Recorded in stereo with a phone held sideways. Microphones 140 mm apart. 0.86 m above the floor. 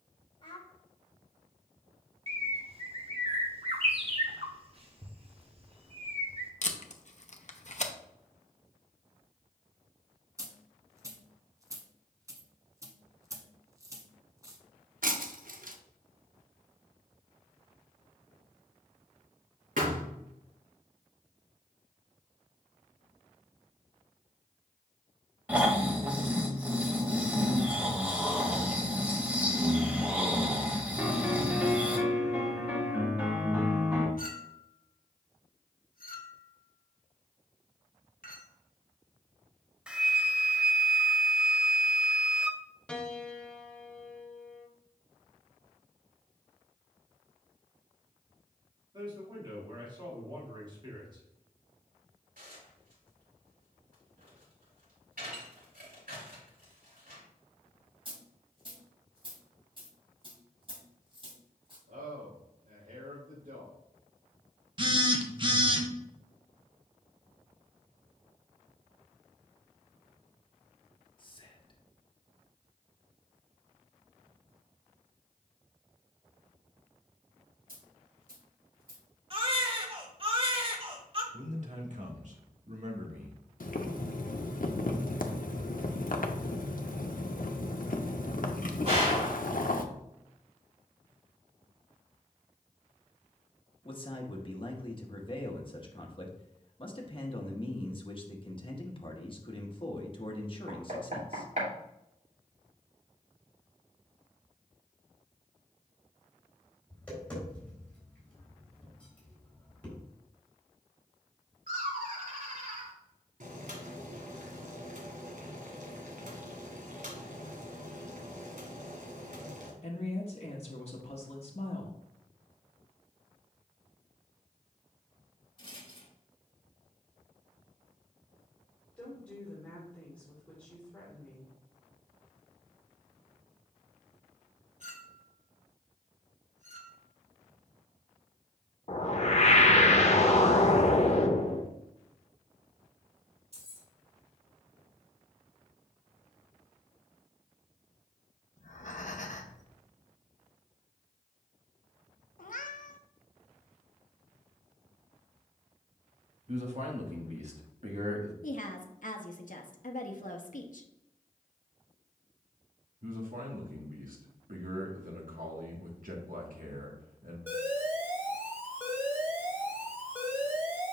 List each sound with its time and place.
0.4 s a child speaking: 35° left (ahead or behind), 1.6 m
2.3 s a bird: 40° right (ahead or behind), 0.9 m
6.6 s tape being pulled: 55° left (ahead or behind), 0.8 m
10.4 s a dropped coin: 20° right (ahead or behind), 1.0 m
15.0 s breaking glass: 70° right (ahead or behind), 0.7 m
19.8 s a thud: 70° right (ahead or behind), 3 m
25.5 s snoring: 10° right (ahead or behind), 1.3 m
31.0 s a piano: 15° right (ahead or behind), 1.6 m
34.2 s a clink: 75° left (ahead or behind), 1.0 m
39.9 s a flute: 5° right (ahead or behind), 0.7 m
42.9 s a piano: 5° left (ahead or behind), 0.7 m
48.9 s a man speaking: 30° right (ahead or behind), 2 m
52.4 s dishes clattering: 85° right, 3.5 m
58.0 s a dropped coin: 35° right (ahead or behind), 2.5 m
61.9 s a man speaking: 65° right (ahead or behind), 3 m
64.8 s a phone buzzing: 35° right (ahead or behind), 0.9 m
71.2 s whispering: 35° left (ahead or behind), 1.4 m
77.7 s a dropped coin: 80° right, 1.7 m
79.3 s a baby crying: 40° right (ahead or behind), 1.4 m
81.3 s a man speaking: 60° right (ahead or behind), 1.8 m
83.6 s boiling: 70° left (ahead or behind), 0.7 m
88.8 s a gunshot: 45° right (ahead or behind), 3.5 m
93.8 s a man speaking: 35° left (ahead or behind), 1.3 m
100.7 s knocking: 60° right (ahead or behind), 2.5 m
106.9 s tapping: 10° left (ahead or behind), 3.5 m
111.7 s laughter: 70° right (ahead or behind), 3 m
113.4 s boiling: 65° right (ahead or behind), 1.5 m
119.8 s a woman speaking: 45° left (ahead or behind), 1.1 m
125.6 s a rattle: 35° left (ahead or behind), 2 m
129.0 s a woman speaking: 10° left (ahead or behind), 3 m
134.8 s a clink: 60° right (ahead or behind), 1.0 m
138.9 s a whoosh: 50° left (ahead or behind), 0.7 m
143.5 s keys jangling: 45° right (ahead or behind), 1.6 m
148.6 s breathing: 60° left (ahead or behind), 0.7 m
152.4 s a cat meowing: 65° left (ahead or behind), 0.6 m
156.5 s a man speaking: 50° right (ahead or behind), 1.4 m
158.4 s a woman speaking: 65° left (ahead or behind), 0.9 m
163.0 s a man speaking: 70° right (ahead or behind), 1.3 m
167.5 s an alarm: 15° right (ahead or behind), 1.4 m